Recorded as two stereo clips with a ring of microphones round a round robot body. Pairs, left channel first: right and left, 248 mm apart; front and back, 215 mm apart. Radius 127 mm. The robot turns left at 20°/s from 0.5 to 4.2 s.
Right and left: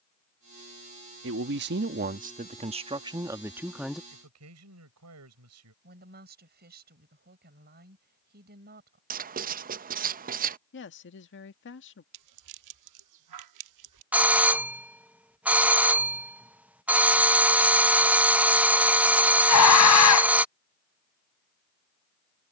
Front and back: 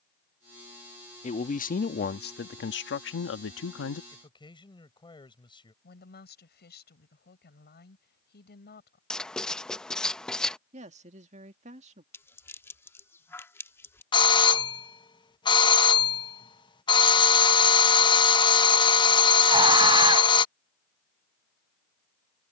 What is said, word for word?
It will be seen at once that the construction of the two kinds of... If occasion requires, monsieur. When the master fished with hook and line, he did not... Yes, it is very fashionable.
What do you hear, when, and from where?
1.2 s a man speaking: 55° left; by 4.0 s straight ahead
4.1 s a man speaking: 70° left; by 5.7 s 65° left
5.8 s a woman speaking: 40° left
9.1 s writing: 85° left
10.7 s a woman speaking: 125° right
12.1 s a rattle: 80° left
14.1 s a doorbell: 15° left
19.4 s a scream: 105° right